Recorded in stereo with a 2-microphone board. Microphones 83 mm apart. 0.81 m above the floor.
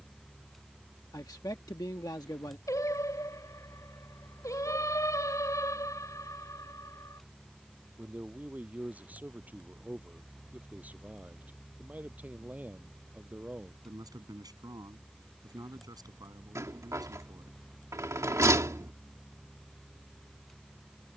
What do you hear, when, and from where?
1.1 s a man speaking: 55° left (ahead or behind)
2.7 s singing: 45° left (ahead or behind)
8.0 s a man speaking: 20° right (ahead or behind)
13.8 s a man speaking: 60° right (ahead or behind)
16.6 s a rattle: 45° right (ahead or behind)